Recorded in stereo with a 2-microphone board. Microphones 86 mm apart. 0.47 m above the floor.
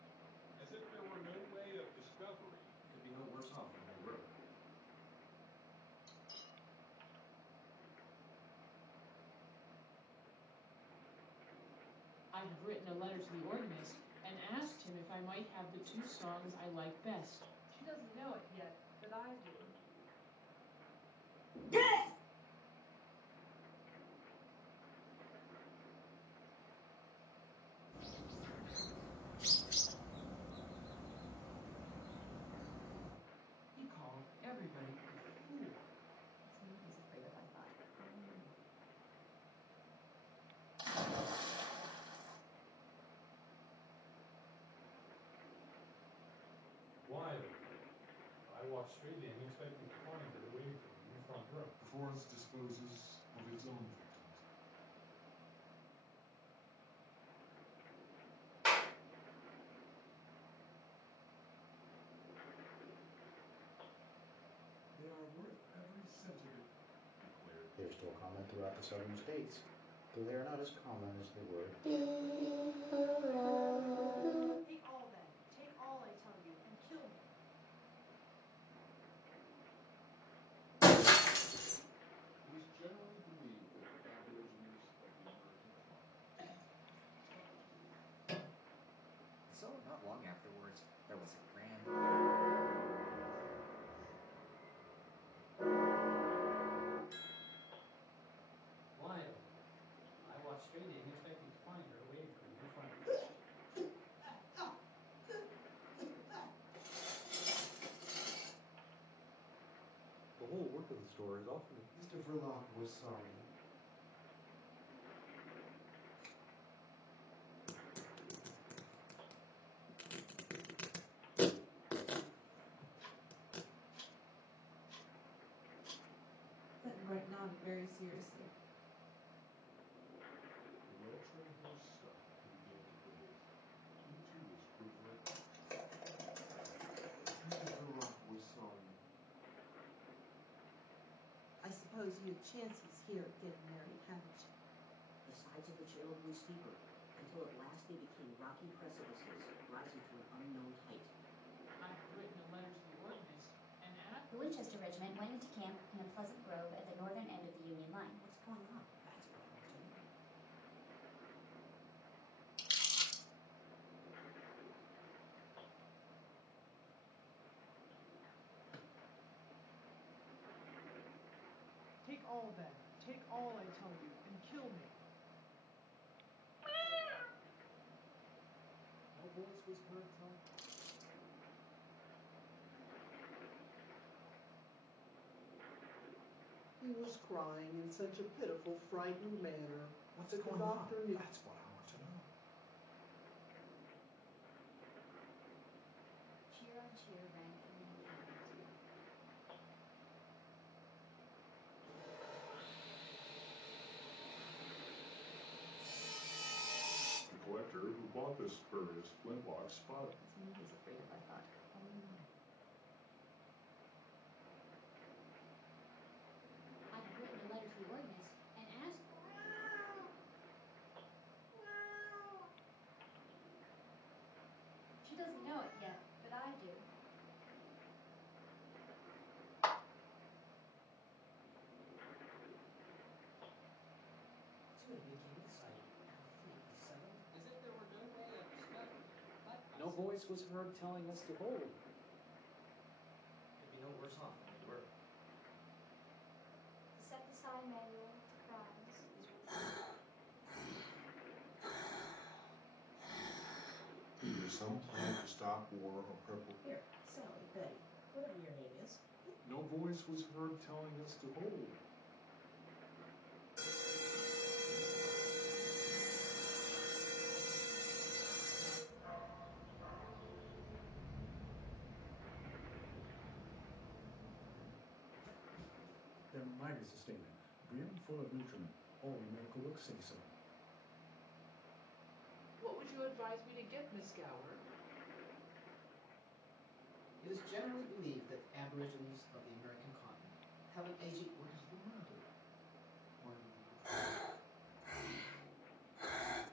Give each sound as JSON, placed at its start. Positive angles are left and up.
{"t": 0.6, "sound": "a man speaking", "side_deg": -5, "distance_m": 1.9}
{"t": 2.8, "sound": "a man speaking", "side_deg": 40, "distance_m": 1.7}
{"t": 6.1, "sound": "cutlery clinking", "side_deg": 60, "distance_m": 0.8}
{"t": 12.3, "sound": "a woman speaking", "side_deg": 20, "distance_m": 1.7}
{"t": 17.7, "sound": "a woman speaking", "side_deg": -15, "distance_m": 1.6}
{"t": 21.6, "sound": "a shout", "side_deg": 20, "distance_m": 1.8}
{"t": 27.9, "sound": "a bird", "side_deg": 25, "distance_m": 3.5}
{"t": 33.8, "sound": "a woman speaking", "side_deg": 25, "distance_m": 2.0}
{"t": 36.4, "sound": "a woman speaking", "side_deg": -15, "distance_m": 1.5}
{"t": 40.8, "sound": "a splash", "side_deg": -65, "distance_m": 0.9}
{"t": 47.0, "sound": "a man speaking", "side_deg": -5, "distance_m": 1.7}
{"t": 51.8, "sound": "a man speaking", "side_deg": -30, "distance_m": 1.2}
{"t": 58.6, "sound": "a clap", "side_deg": -5, "distance_m": 1.3}
{"t": 64.9, "sound": "a man speaking", "side_deg": 10, "distance_m": 3.5}
{"t": 67.8, "sound": "a man speaking", "side_deg": -35, "distance_m": 1.0}
{"t": 71.8, "sound": "singing", "side_deg": -20, "distance_m": 0.9}
{"t": 74.7, "sound": "a woman speaking", "side_deg": 20, "distance_m": 3.5}
{"t": 80.8, "sound": "breaking glass", "side_deg": 40, "distance_m": 1.1}
{"t": 82.4, "sound": "a man speaking", "side_deg": 30, "distance_m": 2.0}
{"t": 86.4, "sound": "a clink", "side_deg": 20, "distance_m": 3.5}
{"t": 89.5, "sound": "a man speaking", "side_deg": -15, "distance_m": 0.8}
{"t": 91.8, "sound": "a bell", "side_deg": 5, "distance_m": 2.0}
{"t": 97.1, "sound": "a chime", "side_deg": 30, "distance_m": 1.0}
{"t": 99.0, "sound": "a man speaking", "side_deg": 30, "distance_m": 1.8}
{"t": 103.0, "sound": "a shout", "side_deg": 35, "distance_m": 2.5}
{"t": 106.7, "sound": "dishes clattering", "side_deg": 15, "distance_m": 1.7}
{"t": 110.4, "sound": "a man speaking", "side_deg": -25, "distance_m": 0.9}
{"t": 111.9, "sound": "a man speaking", "side_deg": 15, "distance_m": 1.5}
{"t": 116.2, "sound": "a finger snap", "side_deg": -10, "distance_m": 1.3}
{"t": 117.7, "sound": "tearing paper", "side_deg": 20, "distance_m": 0.5}
{"t": 122.8, "sound": "ticking", "side_deg": 10, "distance_m": 3.0}
{"t": 126.8, "sound": "a woman speaking", "side_deg": 25, "distance_m": 3.0}
{"t": 130.9, "sound": "a man speaking", "side_deg": 15, "distance_m": 2.5}
{"t": 135.3, "sound": "typing on a keyboard", "side_deg": 25, "distance_m": 1.3}
{"t": 137.4, "sound": "a man speaking", "side_deg": 55, "distance_m": 1.2}
{"t": 141.6, "sound": "a woman speaking", "side_deg": 30, "distance_m": 0.8}
{"t": 145.2, "sound": "a man speaking", "side_deg": 15, "distance_m": 3.5}
{"t": 151.8, "sound": "a woman speaking", "side_deg": -20, "distance_m": 1.4}
{"t": 154.3, "sound": "a woman speaking", "side_deg": 25, "distance_m": 2.5}
{"t": 158.2, "sound": "a man speaking", "side_deg": -5, "distance_m": 2.0}
{"t": 162.6, "sound": "crumpling", "side_deg": 55, "distance_m": 0.9}
{"t": 168.7, "sound": "a drawer", "side_deg": 25, "distance_m": 1.6}
{"t": 172.0, "sound": "a woman speaking", "side_deg": 20, "distance_m": 0.8}
{"t": 176.6, "sound": "a cat meowing", "side_deg": 5, "distance_m": 0.6}
{"t": 179.1, "sound": "a man speaking", "side_deg": 15, "distance_m": 2.0}
{"t": 180.5, "sound": "crumpling", "side_deg": 30, "distance_m": 0.6}
{"t": 186.8, "sound": "a woman speaking", "side_deg": 35, "distance_m": 1.0}
{"t": 190.2, "sound": "a man speaking", "side_deg": -20, "distance_m": 1.1}
{"t": 196.5, "sound": "a woman speaking", "side_deg": 15, "distance_m": 1.5}
{"t": 201.9, "sound": "sawing", "side_deg": 5, "distance_m": 1.7}
{"t": 207.3, "sound": "a man speaking", "side_deg": 20, "distance_m": 1.0}
{"t": 210.2, "sound": "a woman speaking", "side_deg": -15, "distance_m": 1.0}
{"t": 216.9, "sound": "a woman speaking", "side_deg": 20, "distance_m": 0.8}
{"t": 219.1, "sound": "a cat meowing", "side_deg": 25, "distance_m": 1.4}
{"t": 225.0, "sound": "a woman speaking", "side_deg": 25, "distance_m": 3.0}
{"t": 229.6, "sound": "a clap", "side_deg": 30, "distance_m": 0.9}
{"t": 234.8, "sound": "a man speaking", "side_deg": -30, "distance_m": 1.3}
{"t": 237.3, "sound": "a man speaking", "side_deg": -45, "distance_m": 1.1}
{"t": 239.7, "sound": "a man speaking", "side_deg": 25, "distance_m": 1.0}
{"t": 243.5, "sound": "a man speaking", "side_deg": 30, "distance_m": 2.0}
{"t": 247.0, "sound": "a woman speaking", "side_deg": 20, "distance_m": 2.5}
{"t": 249.5, "sound": "a gasp", "side_deg": 50, "distance_m": 0.6}
{"t": 254.2, "sound": "a man speaking", "side_deg": -10, "distance_m": 1.1}
{"t": 256.6, "sound": "a woman speaking", "side_deg": 15, "distance_m": 2.5}
{"t": 259.4, "sound": "a man speaking", "side_deg": 25, "distance_m": 0.9}
{"t": 263.6, "sound": "an alarm", "side_deg": -20, "distance_m": 1.5}
{"t": 268.9, "sound": "a dog barking", "side_deg": 45, "distance_m": 1.6}
{"t": 274.9, "sound": "running footsteps", "side_deg": 5, "distance_m": 2.5}
{"t": 276.3, "sound": "a man speaking", "side_deg": 10, "distance_m": 1.4}
{"t": 282.6, "sound": "a woman speaking", "side_deg": -20, "distance_m": 1.0}
{"t": 287.2, "sound": "a man speaking", "side_deg": 25, "distance_m": 3.0}
{"t": 291.4, "sound": "a man speaking", "side_deg": 15, "distance_m": 1.5}
{"t": 293.9, "sound": "a gasp", "side_deg": 20, "distance_m": 1.0}